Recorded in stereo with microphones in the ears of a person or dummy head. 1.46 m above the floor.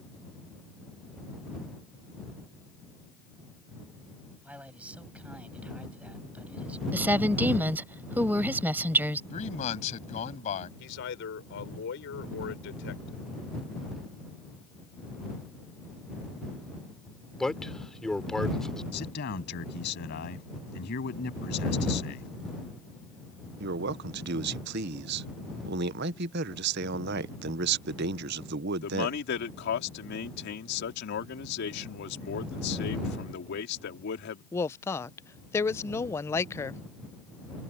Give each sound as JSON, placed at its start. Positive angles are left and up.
{"t": 4.4, "sound": "a man speaking", "side_deg": -10}
{"t": 6.9, "sound": "a woman speaking", "side_deg": -10}
{"t": 9.3, "sound": "a man speaking", "side_deg": 45}
{"t": 10.8, "sound": "a man speaking", "side_deg": 65}
{"t": 17.4, "sound": "a man speaking", "side_deg": 5}
{"t": 18.9, "sound": "a man speaking", "side_deg": 60}
{"t": 23.6, "sound": "a man speaking", "side_deg": -55}
{"t": 28.8, "sound": "a man speaking", "side_deg": 60}
{"t": 34.5, "sound": "a woman speaking", "side_deg": 15}